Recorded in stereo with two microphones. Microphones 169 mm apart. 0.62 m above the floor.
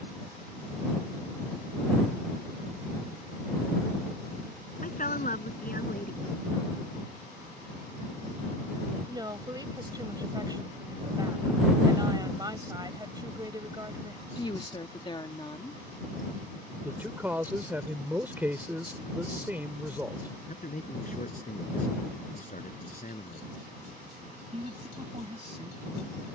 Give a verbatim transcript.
I fell in love with the young lady. No, Philippe has too much affection for that, and I, on my side, have too great a regard for him. You assert that there are none? The two causes have in most cases the same result. After making a short stay with us, he started to examine the room. He would flip on his seat,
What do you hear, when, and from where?
4.8 s a woman speaking: 55° left (ahead or behind); by 6.1 s 65° left (ahead or behind)
9.1 s a woman speaking: 25° right (ahead or behind)
14.3 s a woman speaking: 25° left (ahead or behind)
16.8 s a man speaking: 10° right (ahead or behind)
20.5 s a man speaking: 50° left (ahead or behind)
24.5 s a woman speaking: 35° right (ahead or behind)